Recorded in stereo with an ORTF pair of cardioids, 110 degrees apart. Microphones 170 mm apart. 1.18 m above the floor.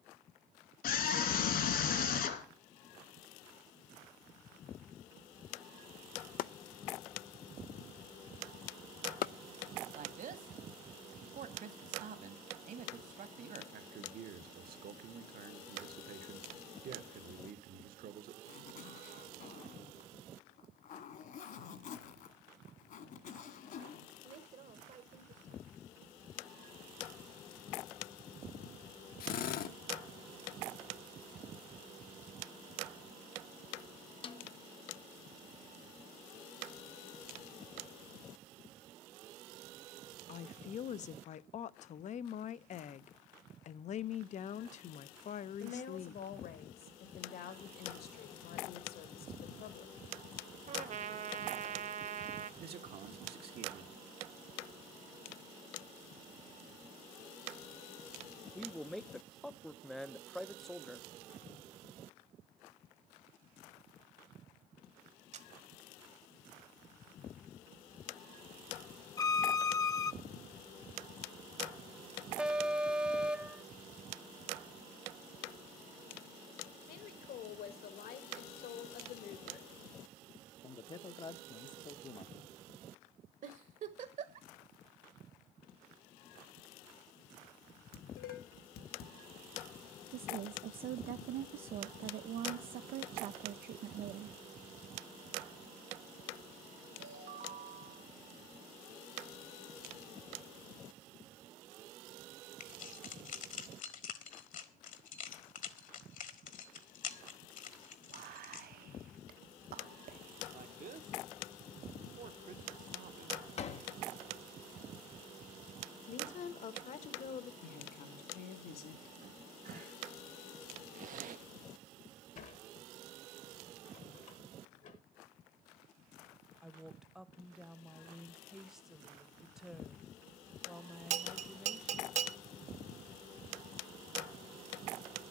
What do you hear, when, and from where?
0.8 s a scream: 65° left, 2.5 m
6.4 s chopping: 55° left, 0.5 m
9.9 s a man speaking: 50° right, 1.5 m
13.7 s a man speaking: 60° right, 1.3 m
18.4 s a zipper: 55° left, 1.8 m
24.2 s a woman speaking: 45° right, 1.2 m
29.2 s a drill: 65° left, 1.3 m
34.2 s a snare drum: 30° left, 0.6 m
40.3 s a woman speaking: 45° left, 0.6 m
45.6 s a woman speaking: 65° left, 1.8 m
50.7 s a trumpet: 45° right, 0.6 m
52.6 s a man speaking: 65° right, 1.4 m
58.5 s a man speaking: straight ahead, 0.6 m
65.3 s a camera shutter: 45° right, 1.3 m
69.2 s a violin: 20° left, 0.6 m
72.4 s an alarm: 5° right, 0.7 m
76.9 s a woman speaking: 65° left, 1.8 m
80.6 s a man speaking: 25° left, 0.8 m
83.4 s a giggle: 50° right, 1.4 m
87.9 s dishes clattering: 65° left, 1.4 m
90.1 s a woman speaking: 60° right, 0.5 m
97.0 s a ringtone: 65° right, 2.5 m
102.6 s keys jangling: 50° left, 1.5 m
108.1 s whispering: 65° right, 1.1 m
110.5 s a man speaking: 50° right, 1.1 m
113.6 s a door slam: 40° left, 0.7 m
116.1 s a woman speaking: 45° left, 1.2 m
117.6 s a woman speaking: 70° left, 2.5 m
119.2 s a cupboard door: 65° right, 2.5 m
120.9 s a zipper: 50° right, 0.7 m
122.3 s a sliding door: 50° left, 1.4 m
126.6 s a woman speaking: 5° right, 0.9 m
131.1 s a bell: 45° right, 0.5 m